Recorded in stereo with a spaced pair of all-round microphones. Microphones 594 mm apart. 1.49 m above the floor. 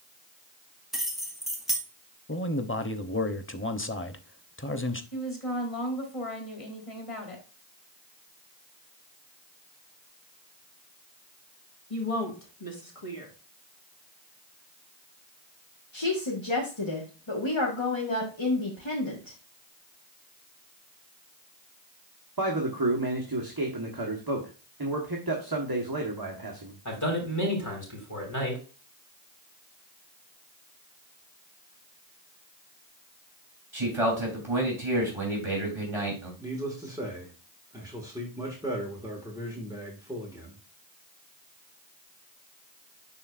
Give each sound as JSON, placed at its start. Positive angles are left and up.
{"t": 0.9, "sound": "keys jangling", "side_deg": 0, "distance_m": 1.8}
{"t": 2.3, "sound": "a man speaking", "side_deg": 20, "distance_m": 0.7}
{"t": 5.1, "sound": "a woman speaking", "side_deg": 60, "distance_m": 2.5}
{"t": 11.9, "sound": "a woman speaking", "side_deg": 65, "distance_m": 2.0}
{"t": 15.9, "sound": "a woman speaking", "side_deg": 50, "distance_m": 1.6}
{"t": 22.4, "sound": "a man speaking", "side_deg": -35, "distance_m": 1.4}
{"t": 26.9, "sound": "a man speaking", "side_deg": 30, "distance_m": 2.5}
{"t": 33.7, "sound": "a man speaking", "side_deg": -55, "distance_m": 3.5}
{"t": 36.4, "sound": "a man speaking", "side_deg": -5, "distance_m": 1.8}